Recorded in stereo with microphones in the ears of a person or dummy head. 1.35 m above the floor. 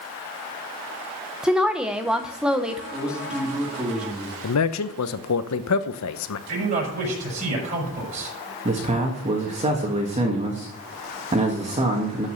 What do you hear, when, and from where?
1.4 s a woman speaking: 5° right (ahead or behind), 0.9 m
2.9 s a man speaking: 10° right (ahead or behind), 2.5 m
4.4 s a man speaking: 85° left, 0.9 m
6.5 s a man speaking: 40° right (ahead or behind), 6 m
8.7 s a man speaking: 30° right (ahead or behind), 1.8 m